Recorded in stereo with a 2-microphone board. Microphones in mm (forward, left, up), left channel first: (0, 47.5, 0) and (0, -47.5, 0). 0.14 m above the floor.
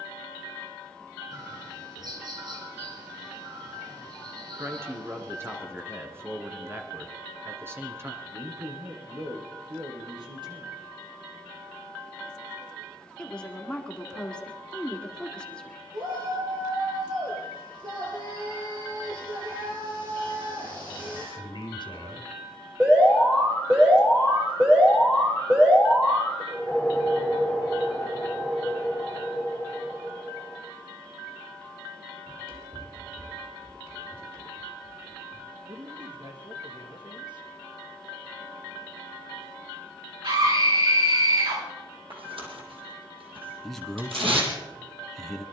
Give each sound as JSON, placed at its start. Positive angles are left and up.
{"t": 1.3, "sound": "a bird", "side_deg": -55, "distance_m": 5.0}
{"t": 4.6, "sound": "a man speaking", "side_deg": -25, "distance_m": 1.9}
{"t": 8.2, "sound": "a man speaking", "side_deg": -60, "distance_m": 4.0}
{"t": 13.2, "sound": "a woman speaking", "side_deg": 10, "distance_m": 1.7}
{"t": 15.9, "sound": "a shout", "side_deg": -50, "distance_m": 4.5}
{"t": 21.4, "sound": "a man speaking", "side_deg": 55, "distance_m": 3.0}
{"t": 22.8, "sound": "an alarm", "side_deg": -10, "distance_m": 8.5}
{"t": 26.5, "sound": "a whoosh", "side_deg": -10, "distance_m": 7.0}
{"t": 32.3, "sound": "running footsteps", "side_deg": -65, "distance_m": 4.0}
{"t": 35.7, "sound": "a man speaking", "side_deg": -55, "distance_m": 3.0}
{"t": 40.2, "sound": "a scream", "side_deg": -80, "distance_m": 9.5}
{"t": 42.1, "sound": "tearing paper", "side_deg": -75, "distance_m": 3.5}
{"t": 43.6, "sound": "a man speaking", "side_deg": 5, "distance_m": 1.2}